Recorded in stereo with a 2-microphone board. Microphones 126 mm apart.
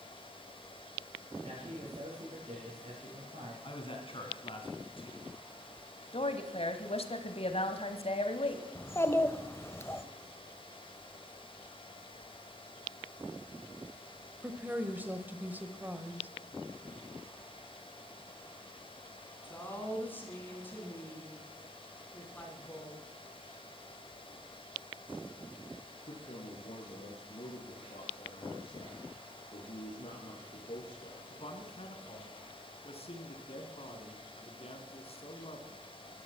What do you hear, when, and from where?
1.4 s a man speaking: 60° right (ahead or behind), 6 m
3.6 s a man speaking: 45° left (ahead or behind), 3 m
6.1 s a woman speaking: 55° left (ahead or behind), 1.5 m
8.8 s a child speaking: 20° left (ahead or behind), 1.1 m
14.4 s a woman speaking: 15° right (ahead or behind), 1.3 m
19.4 s a woman speaking: 15° left (ahead or behind), 3.5 m
26.1 s a man speaking: 50° left (ahead or behind), 4 m
31.3 s a man speaking: 50° left (ahead or behind), 2.5 m